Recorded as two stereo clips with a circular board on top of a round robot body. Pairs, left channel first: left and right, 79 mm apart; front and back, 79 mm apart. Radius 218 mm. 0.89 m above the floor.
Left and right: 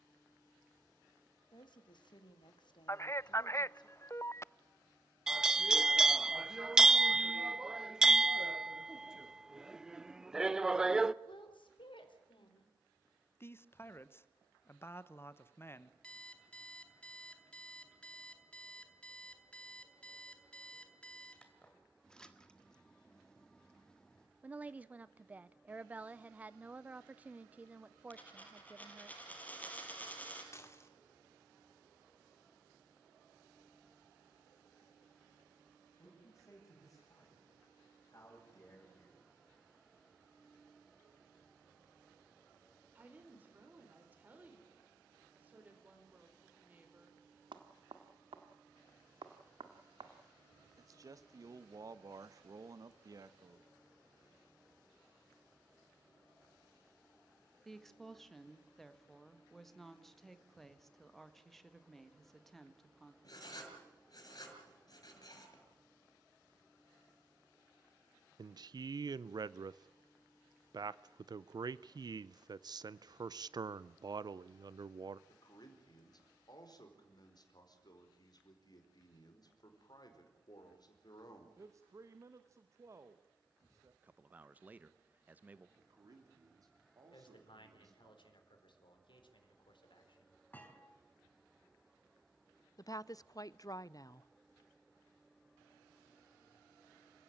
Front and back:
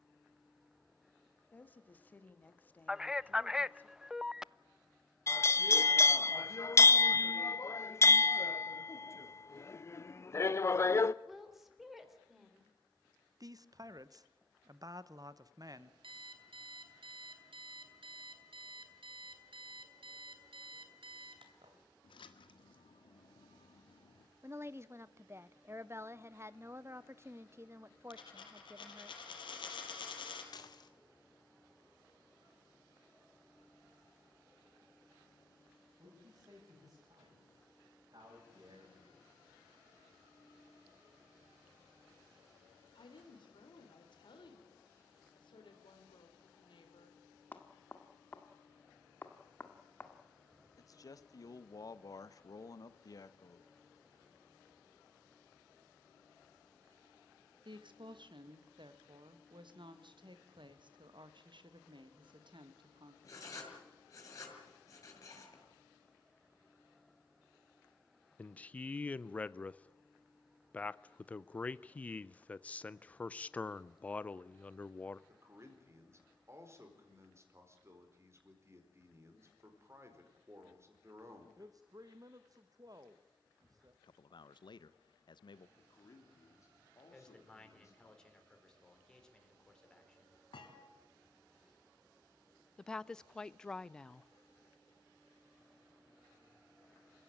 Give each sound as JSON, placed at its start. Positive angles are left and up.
{"t": 1.5, "sound": "a woman speaking", "azimuth_deg": 70, "distance_m": 1.7}
{"t": 2.9, "sound": "a man speaking", "azimuth_deg": 100, "distance_m": 0.7}
{"t": 5.3, "sound": "a bell", "azimuth_deg": -15, "distance_m": 0.9}
{"t": 11.2, "sound": "a woman speaking", "azimuth_deg": 90, "distance_m": 3.5}
{"t": 13.4, "sound": "a man speaking", "azimuth_deg": 145, "distance_m": 1.3}
{"t": 16.0, "sound": "an alarm clock", "azimuth_deg": 170, "distance_m": 2.5}
{"t": 22.0, "sound": "a splash", "azimuth_deg": 10, "distance_m": 1.7}
{"t": 24.4, "sound": "a woman speaking", "azimuth_deg": -150, "distance_m": 0.9}
{"t": 28.1, "sound": "a dropped coin", "azimuth_deg": 20, "distance_m": 4.0}
{"t": 30.5, "sound": "dishes clattering", "azimuth_deg": 35, "distance_m": 2.0}
{"t": 36.0, "sound": "a man speaking", "azimuth_deg": 145, "distance_m": 7.5}
{"t": 43.0, "sound": "a woman speaking", "azimuth_deg": -20, "distance_m": 4.5}
{"t": 47.5, "sound": "knocking", "azimuth_deg": -70, "distance_m": 1.8}
{"t": 50.8, "sound": "a man speaking", "azimuth_deg": -45, "distance_m": 1.2}
{"t": 57.6, "sound": "a woman speaking", "azimuth_deg": 175, "distance_m": 1.9}
{"t": 63.2, "sound": "writing", "azimuth_deg": 50, "distance_m": 6.5}
{"t": 68.4, "sound": "a man speaking", "azimuth_deg": -70, "distance_m": 0.7}
{"t": 75.3, "sound": "a man speaking", "azimuth_deg": 125, "distance_m": 5.0}
{"t": 81.6, "sound": "a man speaking", "azimuth_deg": -140, "distance_m": 1.3}
{"t": 84.0, "sound": "a man speaking", "azimuth_deg": -20, "distance_m": 1.1}
{"t": 85.8, "sound": "a man speaking", "azimuth_deg": -50, "distance_m": 3.5}
{"t": 87.1, "sound": "a man speaking", "azimuth_deg": 80, "distance_m": 4.5}
{"t": 90.5, "sound": "a thud", "azimuth_deg": 20, "distance_m": 4.5}
{"t": 92.8, "sound": "a woman speaking", "azimuth_deg": 80, "distance_m": 0.8}